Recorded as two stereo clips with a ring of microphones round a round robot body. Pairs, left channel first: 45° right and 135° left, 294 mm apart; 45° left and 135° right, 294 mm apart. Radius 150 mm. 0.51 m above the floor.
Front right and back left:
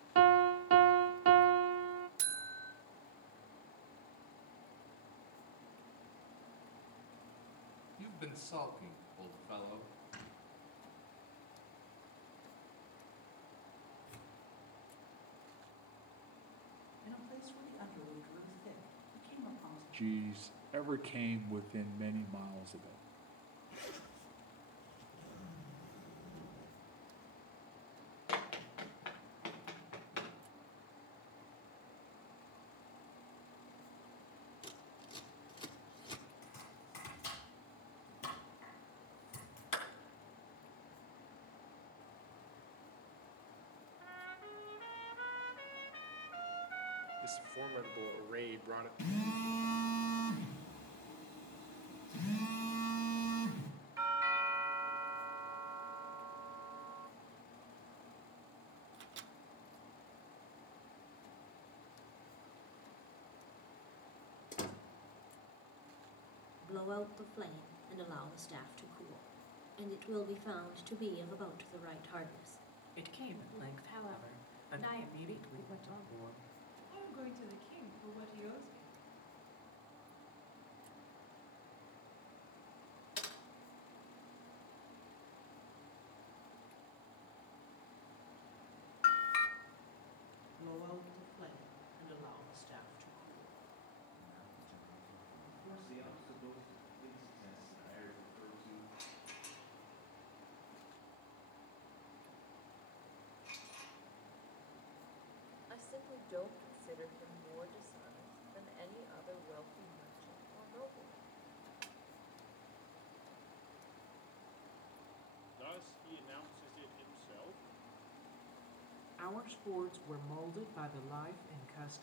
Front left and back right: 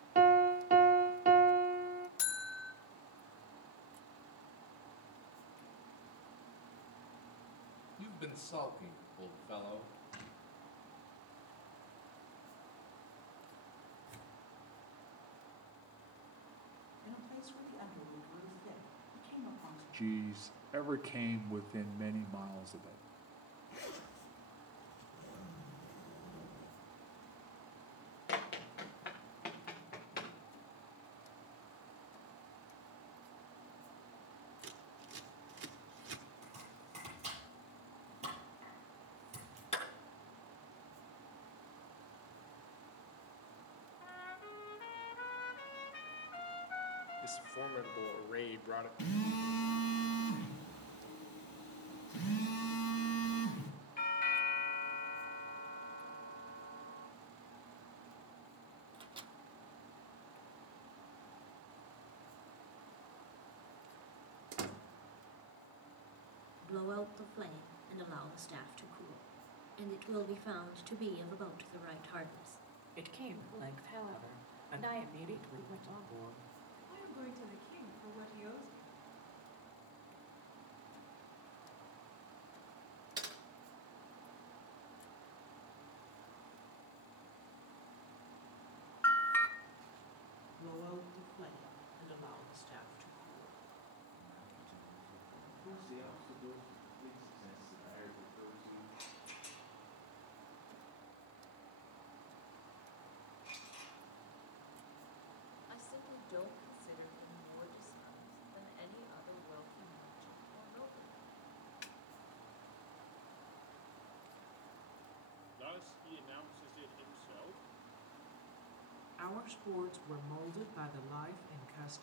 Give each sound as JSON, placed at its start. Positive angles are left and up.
{"t": 0.1, "sound": "a piano", "azimuth_deg": 165, "distance_m": 0.7}
{"t": 2.2, "sound": "a buzzer", "azimuth_deg": 80, "distance_m": 1.3}
{"t": 8.0, "sound": "a man speaking", "azimuth_deg": -25, "distance_m": 2.5}
{"t": 10.1, "sound": "snoring", "azimuth_deg": -90, "distance_m": 6.0}
{"t": 14.1, "sound": "tearing paper", "azimuth_deg": -85, "distance_m": 3.0}
{"t": 17.0, "sound": "a woman speaking", "azimuth_deg": -65, "distance_m": 7.0}
{"t": 19.9, "sound": "a man speaking", "azimuth_deg": 170, "distance_m": 0.7}
{"t": 23.7, "sound": "a zipper", "azimuth_deg": -15, "distance_m": 4.0}
{"t": 28.3, "sound": "running footsteps", "azimuth_deg": -10, "distance_m": 1.9}
{"t": 34.6, "sound": "scissors", "azimuth_deg": -110, "distance_m": 1.3}
{"t": 36.4, "sound": "chopping", "azimuth_deg": -65, "distance_m": 7.5}
{"t": 39.7, "sound": "a clap", "azimuth_deg": -25, "distance_m": 3.5}
{"t": 44.0, "sound": "a trumpet", "azimuth_deg": 0, "distance_m": 2.0}
{"t": 47.2, "sound": "a man speaking", "azimuth_deg": 85, "distance_m": 1.0}
{"t": 49.0, "sound": "a phone buzzing", "azimuth_deg": -10, "distance_m": 6.0}
{"t": 54.0, "sound": "a doorbell", "azimuth_deg": 65, "distance_m": 1.2}
{"t": 58.9, "sound": "a microwave", "azimuth_deg": 160, "distance_m": 0.5}
{"t": 64.5, "sound": "a door slam", "azimuth_deg": -105, "distance_m": 1.1}
{"t": 66.6, "sound": "a woman speaking", "azimuth_deg": -120, "distance_m": 1.9}
{"t": 73.0, "sound": "a woman speaking", "azimuth_deg": -80, "distance_m": 1.7}
{"t": 76.9, "sound": "a woman speaking", "azimuth_deg": -55, "distance_m": 7.0}
{"t": 83.2, "sound": "typing on a keyboard", "azimuth_deg": -60, "distance_m": 3.5}
{"t": 89.0, "sound": "a bell", "azimuth_deg": -40, "distance_m": 1.3}
{"t": 90.5, "sound": "a woman speaking", "azimuth_deg": -45, "distance_m": 4.5}
{"t": 94.1, "sound": "a man speaking", "azimuth_deg": -85, "distance_m": 6.5}
{"t": 95.5, "sound": "a man speaking", "azimuth_deg": -60, "distance_m": 7.0}
{"t": 98.9, "sound": "a rattle", "azimuth_deg": -25, "distance_m": 2.5}
{"t": 105.7, "sound": "a woman speaking", "azimuth_deg": 35, "distance_m": 2.0}
{"t": 111.8, "sound": "a snare drum", "azimuth_deg": 100, "distance_m": 0.6}
{"t": 115.6, "sound": "a man speaking", "azimuth_deg": -95, "distance_m": 1.1}
{"t": 119.2, "sound": "a woman speaking", "azimuth_deg": -130, "distance_m": 1.7}